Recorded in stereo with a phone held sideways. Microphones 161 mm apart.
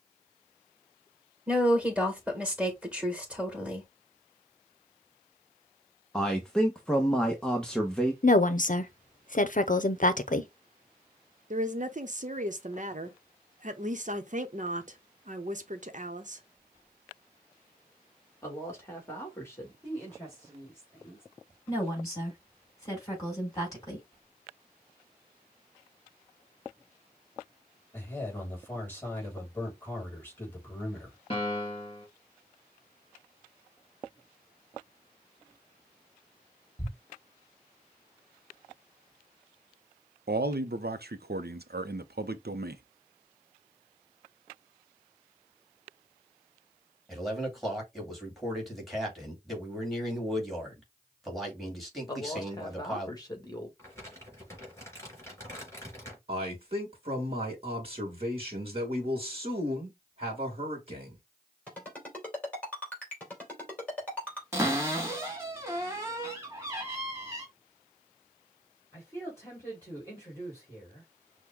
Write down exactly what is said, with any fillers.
No, he doth but mistake the truth totally. I think from my observation... No one, sir, said Freckles emphatically. There is nothing serious the matter. At least I think not, I whispered to Alice. A lost half hour, said. Being interested in these things. No one, sir, said Freckles emphatically. Ahead, on the far side of a burnt corridor, stood the perimeter. All LibriVox recordings are in the public domain. At eleven o'clock, it was reported to the captain that we were nearing the wood yard, the light being distinctly seen by the pilot. Said the old... I think from my observations that we will soon have a hurricane. I feel tempted to introduce here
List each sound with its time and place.
1.5 s a woman speaking: 5° right (ahead or behind), 1.3 m
6.1 s a man speaking: 5° left (ahead or behind), 0.8 m
8.2 s a woman speaking: 55° left (ahead or behind), 0.6 m
11.5 s a woman speaking: 50° right (ahead or behind), 0.8 m
18.4 s a man speaking: 15° left (ahead or behind), 1.9 m
19.8 s a woman speaking: 15° left (ahead or behind), 3 m
21.7 s a woman speaking: 20° left (ahead or behind), 4 m
27.9 s a man speaking: 15° left (ahead or behind), 4 m
31.3 s a piano: 35° left (ahead or behind), 2.5 m
36.8 s a thud: 20° left (ahead or behind), 2.5 m
40.3 s a man speaking: 80° right, 0.6 m
47.1 s a man speaking: centre (ahead or behind), 2.5 m
52.1 s a man speaking: 25° left (ahead or behind), 1.6 m
53.8 s crumpling: 20° left (ahead or behind), 4 m
56.3 s a man speaking: 40° right (ahead or behind), 1.4 m
61.7 s a ringtone: 10° left (ahead or behind), 3 m
64.5 s a cupboard door: 15° right (ahead or behind), 1.7 m
68.9 s a man speaking: 15° left (ahead or behind), 2.5 m